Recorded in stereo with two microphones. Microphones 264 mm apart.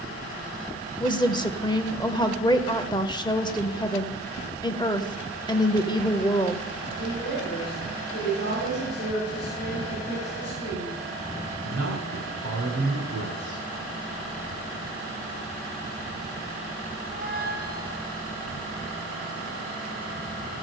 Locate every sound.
1.0 s a woman speaking: 15° left (ahead or behind), 0.9 m
7.0 s a woman speaking: 40° left (ahead or behind), 3 m
11.6 s a man speaking: 65° right (ahead or behind), 2.5 m
17.0 s a squeak: 35° right (ahead or behind), 2 m